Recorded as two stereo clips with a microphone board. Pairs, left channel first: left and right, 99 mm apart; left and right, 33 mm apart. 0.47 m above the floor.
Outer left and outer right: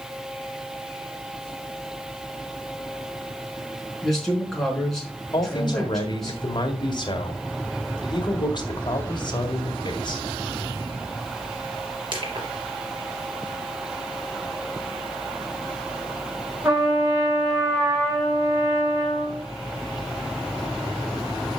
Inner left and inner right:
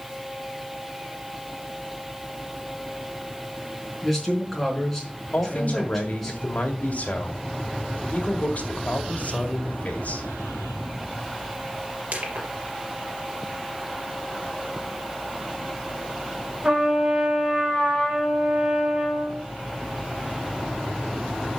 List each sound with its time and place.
4.0 s a man speaking: 5° left (ahead or behind), 4.5 m
5.3 s a man speaking: 55° left (ahead or behind), 1.8 m
12.1 s crushing: 55° right (ahead or behind), 3 m
16.6 s a trumpet: 25° right (ahead or behind), 3 m